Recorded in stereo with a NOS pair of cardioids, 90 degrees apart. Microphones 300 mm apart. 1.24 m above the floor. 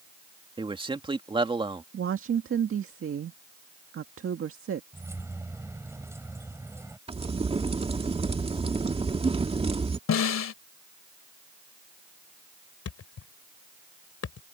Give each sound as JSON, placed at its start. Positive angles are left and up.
{"t": 0.6, "sound": "a man speaking", "azimuth_deg": -15}
{"t": 1.9, "sound": "a woman speaking", "azimuth_deg": -45}
{"t": 4.9, "sound": "keys jangling", "azimuth_deg": -10}
{"t": 7.1, "sound": "a crack", "azimuth_deg": -20}
{"t": 10.1, "sound": "a snare drum", "azimuth_deg": 55}
{"t": 12.8, "sound": "a thud", "azimuth_deg": 50}